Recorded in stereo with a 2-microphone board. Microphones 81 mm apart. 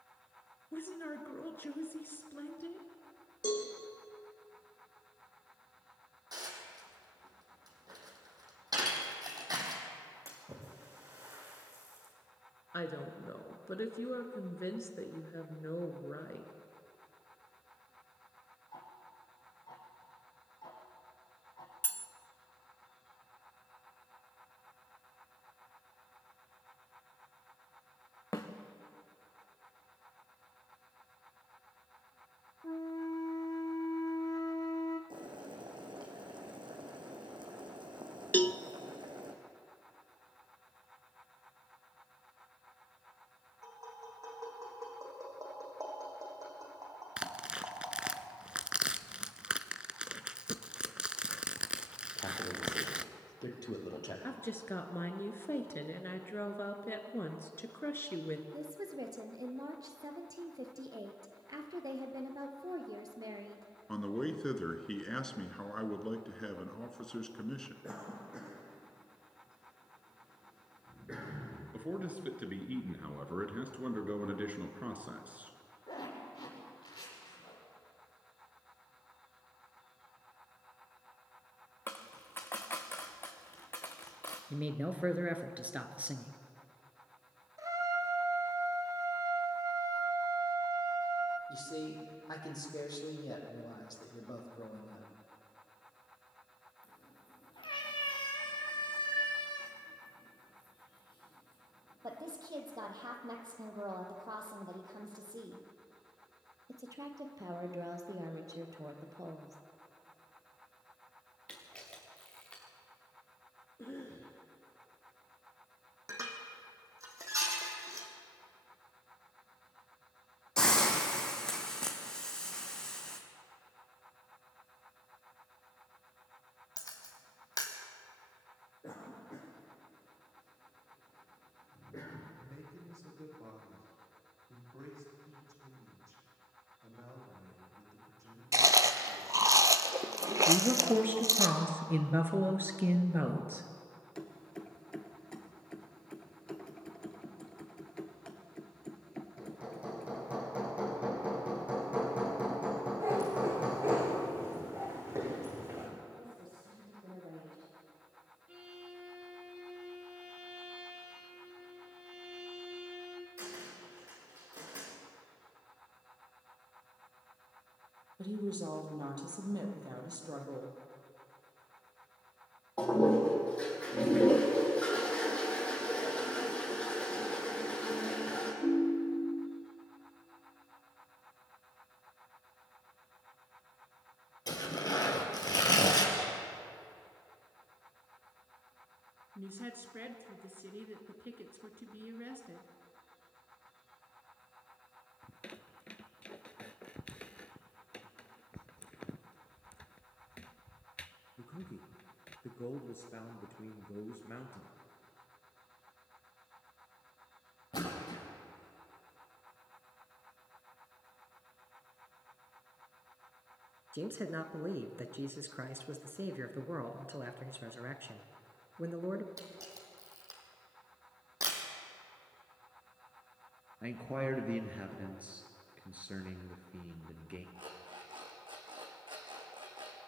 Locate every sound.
0.7 s a woman speaking: 25° left (ahead or behind), 1.8 m
3.4 s a cowbell: 65° left (ahead or behind), 4 m
6.3 s dishes clattering: 55° right (ahead or behind), 3.5 m
10.2 s a splash: 40° right (ahead or behind), 4.5 m
12.7 s a woman speaking: 35° left (ahead or behind), 1.8 m
18.7 s ticking: 65° left (ahead or behind), 6 m
21.8 s cutlery clinking: 25° left (ahead or behind), 0.8 m
28.3 s a snare drum: 45° left (ahead or behind), 2 m
32.6 s a flute: 45° left (ahead or behind), 1.4 m
35.1 s boiling: 80° right, 2.5 m
38.3 s a cowbell: 20° left (ahead or behind), 0.5 m
43.6 s tapping: 45° right (ahead or behind), 7 m
47.2 s tearing paper: 15° right (ahead or behind), 0.7 m
52.0 s a man speaking: 55° left (ahead or behind), 3.5 m
54.2 s a woman speaking: 30° left (ahead or behind), 1.8 m
58.5 s a woman speaking: 50° right (ahead or behind), 2.5 m
63.9 s a man speaking: 5° left (ahead or behind), 1.5 m
67.8 s a cough: 10° right (ahead or behind), 5 m
71.7 s a man speaking: 20° right (ahead or behind), 1.8 m
75.9 s a zipper: 80° left, 7.5 m
81.9 s a dropped coin: 30° left (ahead or behind), 2.5 m
84.5 s a man speaking: 20° right (ahead or behind), 1.5 m
87.6 s a trumpet: 45° right (ahead or behind), 1.3 m
91.5 s a man speaking: 55° left (ahead or behind), 5 m
96.8 s a cat meowing: 85° left, 3.5 m
102.0 s a woman speaking: 55° right (ahead or behind), 3.5 m
106.7 s a woman speaking: 45° right (ahead or behind), 2.5 m
111.5 s a camera shutter: 15° left (ahead or behind), 5.5 m
113.8 s a cough: 35° left (ahead or behind), 3.5 m
116.1 s dishes clattering: 40° right (ahead or behind), 3.5 m
120.6 s a hiss: 10° left (ahead or behind), 3 m
126.8 s a camera shutter: 50° left (ahead or behind), 3.5 m
128.8 s a cough: 45° left (ahead or behind), 5.5 m
132.3 s a man speaking: 40° right (ahead or behind), 7 m
138.5 s chewing: 45° right (ahead or behind), 0.9 m
140.5 s a woman speaking: 30° right (ahead or behind), 2.0 m
144.2 s keys jangling: 10° left (ahead or behind), 1.7 m
149.4 s hammering: 15° right (ahead or behind), 5.5 m
153.0 s a cat meowing: 35° right (ahead or behind), 9 m
156.2 s a woman speaking: 75° right (ahead or behind), 7.5 m
158.5 s a violin: 15° right (ahead or behind), 4 m
163.4 s a cupboard door: 35° right (ahead or behind), 5 m
168.2 s a woman speaking: 60° right (ahead or behind), 3.5 m
172.8 s a toilet flushing: 15° left (ahead or behind), 5 m
178.6 s a ringtone: 15° left (ahead or behind), 4.5 m
184.5 s tearing paper: 55° left (ahead or behind), 3 m
189.3 s a woman speaking: 25° right (ahead or behind), 1.9 m
195.2 s a squeak: 15° left (ahead or behind), 0.5 m
201.4 s a man speaking: 30° left (ahead or behind), 1.5 m
207.7 s a splash: 75° left (ahead or behind), 8.5 m
213.9 s a man speaking: 30° right (ahead or behind), 1.4 m
219.4 s a camera shutter: 40° right (ahead or behind), 3.5 m
223.8 s a man speaking: 20° right (ahead or behind), 1.8 m
227.6 s an alarm clock: 80° right, 3.5 m